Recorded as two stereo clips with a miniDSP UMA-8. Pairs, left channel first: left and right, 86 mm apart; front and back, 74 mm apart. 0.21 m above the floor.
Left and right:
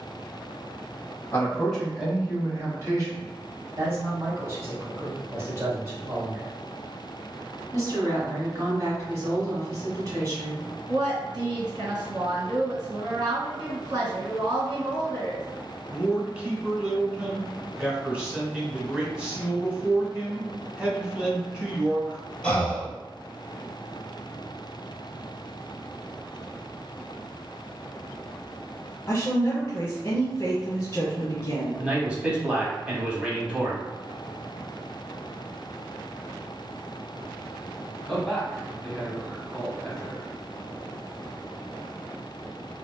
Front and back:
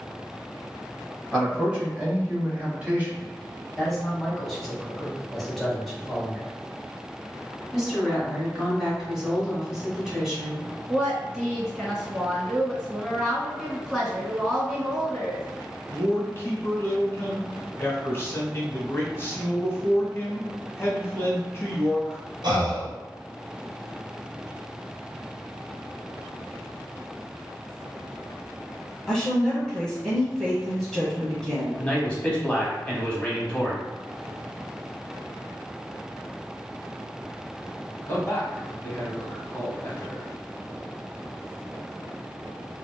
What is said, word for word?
On approaching any human habitation. That is not Michael, she said quickly, lest a judgment should fall on her. Mister Rattler had gone back to his old office at the Treasury. What deeds can a swan do but swim around and give pleasure to all beholders? Lord Keeper Littleton, after sending the Great Seal before him, had fled to York. I shall never place any faith in his judgment again. The night was pitch black, and it was raining torrent. Come back, the editor called after her.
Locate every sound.
1.3 s a man speaking: 110° left, 1.1 m; by 3.3 s 115° right, 1.6 m
3.8 s a man speaking: 85° right, 1.1 m
7.7 s a woman speaking: 100° right, 1.6 m
10.9 s a woman speaking: 95° right, 1.9 m
15.9 s a man speaking: 20° right, 1.1 m
22.4 s breathing: 170° left, 1.2 m
29.1 s a woman speaking: 95° left, 1.0 m
31.8 s a man speaking: 50° right, 1.0 m
38.1 s a man speaking: 15° left, 1.1 m